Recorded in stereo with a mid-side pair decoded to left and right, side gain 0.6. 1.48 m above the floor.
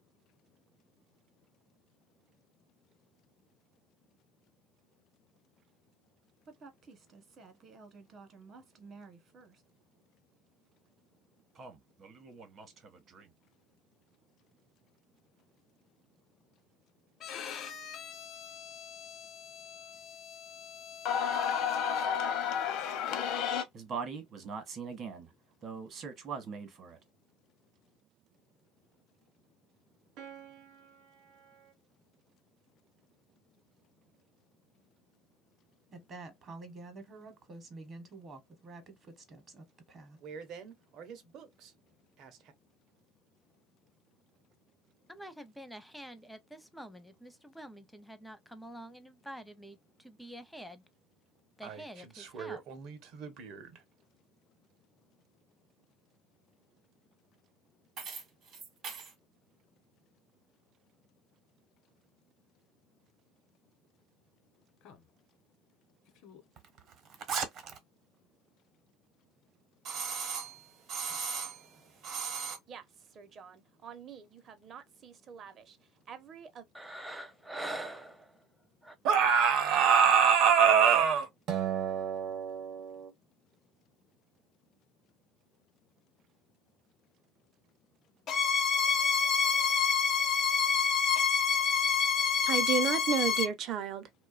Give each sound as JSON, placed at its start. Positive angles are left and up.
{"t": 6.5, "sound": "a woman speaking", "azimuth_deg": -45, "distance_m": 1.0}
{"t": 11.6, "sound": "a man speaking", "azimuth_deg": -50, "distance_m": 1.0}
{"t": 17.2, "sound": "a violin", "azimuth_deg": 50, "distance_m": 0.6}
{"t": 21.1, "sound": "singing", "azimuth_deg": 65, "distance_m": 0.7}
{"t": 23.7, "sound": "a man speaking", "azimuth_deg": -50, "distance_m": 1.0}
{"t": 30.2, "sound": "a piano", "azimuth_deg": -65, "distance_m": 0.7}
{"t": 35.9, "sound": "a woman speaking", "azimuth_deg": -45, "distance_m": 0.9}
{"t": 40.2, "sound": "a man speaking", "azimuth_deg": -60, "distance_m": 0.8}
{"t": 45.1, "sound": "a woman speaking", "azimuth_deg": 0, "distance_m": 0.5}
{"t": 51.6, "sound": "a man speaking", "azimuth_deg": -65, "distance_m": 0.9}
{"t": 58.0, "sound": "keys jangling", "azimuth_deg": -50, "distance_m": 1.0}
{"t": 64.8, "sound": "a man speaking", "azimuth_deg": 70, "distance_m": 0.9}
{"t": 66.6, "sound": "a zipper", "azimuth_deg": -60, "distance_m": 0.9}
{"t": 69.8, "sound": "a doorbell", "azimuth_deg": -55, "distance_m": 0.9}
{"t": 72.7, "sound": "a woman speaking", "azimuth_deg": -50, "distance_m": 0.7}
{"t": 76.8, "sound": "breathing", "azimuth_deg": -10, "distance_m": 0.5}
{"t": 79.0, "sound": "a scream", "azimuth_deg": -65, "distance_m": 0.9}
{"t": 81.5, "sound": "a guitar", "azimuth_deg": -60, "distance_m": 0.9}
{"t": 88.3, "sound": "a violin", "azimuth_deg": 45, "distance_m": 0.5}
{"t": 92.5, "sound": "a woman speaking", "azimuth_deg": -55, "distance_m": 0.6}